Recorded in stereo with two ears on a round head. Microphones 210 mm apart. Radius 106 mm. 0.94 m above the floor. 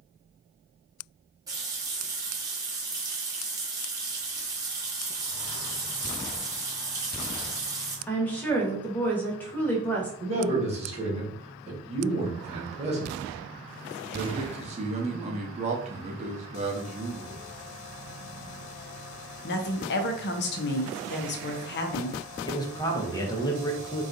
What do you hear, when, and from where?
1.5 s a running tap: 15° right (ahead or behind), 1.0 m
8.1 s a woman speaking: 5° left (ahead or behind), 0.9 m
10.2 s a man speaking: 30° right (ahead or behind), 1.2 m
14.1 s a man speaking: 30° right (ahead or behind), 0.7 m
19.4 s a woman speaking: 45° left (ahead or behind), 0.5 m
22.4 s a man speaking: 15° left (ahead or behind), 0.7 m